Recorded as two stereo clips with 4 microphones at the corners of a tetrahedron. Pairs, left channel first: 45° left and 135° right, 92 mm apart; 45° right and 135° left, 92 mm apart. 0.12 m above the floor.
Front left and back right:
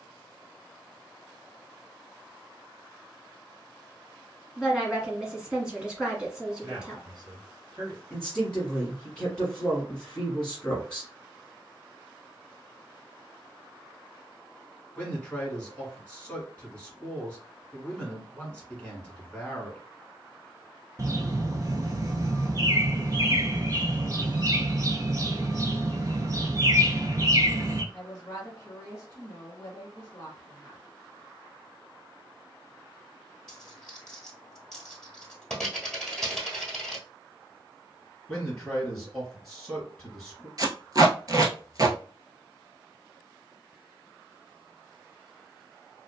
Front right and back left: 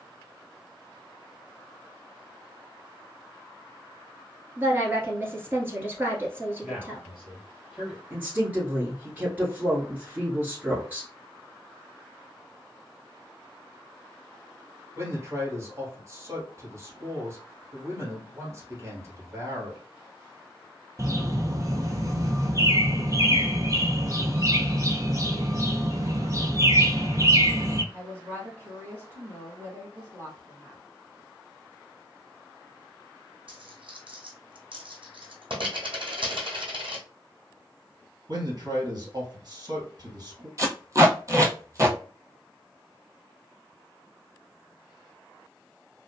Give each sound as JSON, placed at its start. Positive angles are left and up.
{"t": 4.6, "sound": "a woman speaking", "azimuth_deg": 155, "distance_m": 1.3}
{"t": 6.6, "sound": "a man speaking", "azimuth_deg": -155, "distance_m": 1.9}
{"t": 8.1, "sound": "a woman speaking", "azimuth_deg": 105, "distance_m": 1.1}
{"t": 15.0, "sound": "a man speaking", "azimuth_deg": 110, "distance_m": 1.5}
{"t": 21.0, "sound": "a bird", "azimuth_deg": 180, "distance_m": 0.6}
{"t": 27.9, "sound": "a woman speaking", "azimuth_deg": 90, "distance_m": 1.6}
{"t": 33.5, "sound": "a dropped coin", "azimuth_deg": 130, "distance_m": 1.4}
{"t": 38.3, "sound": "a man speaking", "azimuth_deg": 130, "distance_m": 2.0}
{"t": 40.6, "sound": "tape being pulled", "azimuth_deg": -175, "distance_m": 0.8}